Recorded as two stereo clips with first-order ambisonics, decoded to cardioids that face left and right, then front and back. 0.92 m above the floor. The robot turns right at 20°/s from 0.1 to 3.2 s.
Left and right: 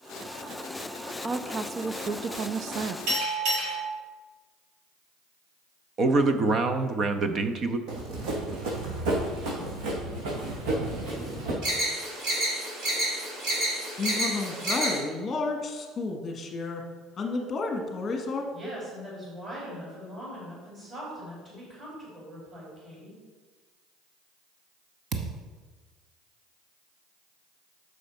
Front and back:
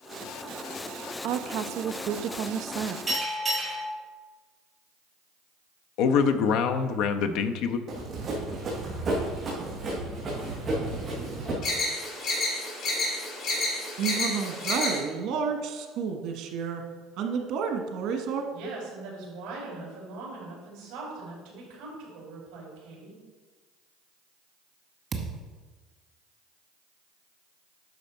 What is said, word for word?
Our castle was built upon the sand. Over the ground ran the dainty loop. We have a very large school this year, and the dormitories are... Yes, and that is wide enough and long enough and soft enough to be comfortable, replied Katie.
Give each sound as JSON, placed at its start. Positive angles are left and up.
{"t": 1.2, "sound": "a woman speaking", "azimuth_deg": -160, "distance_m": 0.6}
{"t": 3.1, "sound": "a bell", "azimuth_deg": -105, "distance_m": 4.5}
{"t": 6.0, "sound": "a man speaking", "azimuth_deg": -30, "distance_m": 0.7}
{"t": 7.9, "sound": "running footsteps", "azimuth_deg": -120, "distance_m": 2.5}
{"t": 11.6, "sound": "an alarm", "azimuth_deg": -45, "distance_m": 4.0}
{"t": 14.0, "sound": "a woman speaking", "azimuth_deg": 155, "distance_m": 1.2}
{"t": 18.5, "sound": "a woman speaking", "azimuth_deg": -155, "distance_m": 4.5}
{"t": 25.1, "sound": "a thud", "azimuth_deg": -130, "distance_m": 0.9}